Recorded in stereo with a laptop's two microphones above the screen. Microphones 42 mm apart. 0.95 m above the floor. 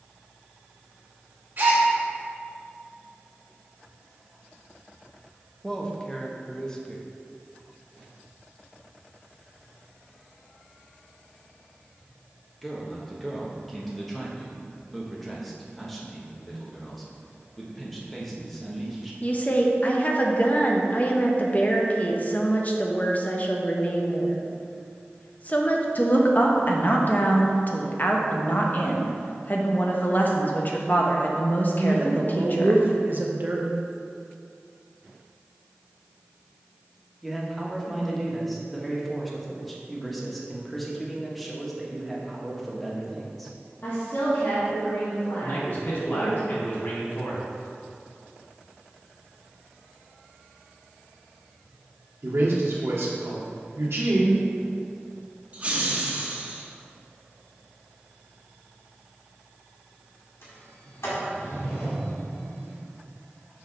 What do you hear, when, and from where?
1.6 s a gasp: 45° right (ahead or behind), 1.9 m
5.6 s a man speaking: 15° left (ahead or behind), 0.9 m
12.6 s a man speaking: 5° left (ahead or behind), 1.3 m
19.2 s a woman speaking: 35° left (ahead or behind), 0.8 m
25.9 s a woman speaking: 45° left (ahead or behind), 0.9 m
31.8 s a woman speaking: 45° right (ahead or behind), 0.8 m
37.2 s a man speaking: centre (ahead or behind), 0.8 m
43.8 s a woman speaking: 60° left (ahead or behind), 1.8 m
45.4 s a man speaking: 50° left (ahead or behind), 2 m
52.2 s a man speaking: 70° right (ahead or behind), 1.7 m
55.5 s laughter: 30° right (ahead or behind), 1.5 m
60.4 s a sliding door: 80° left, 2.5 m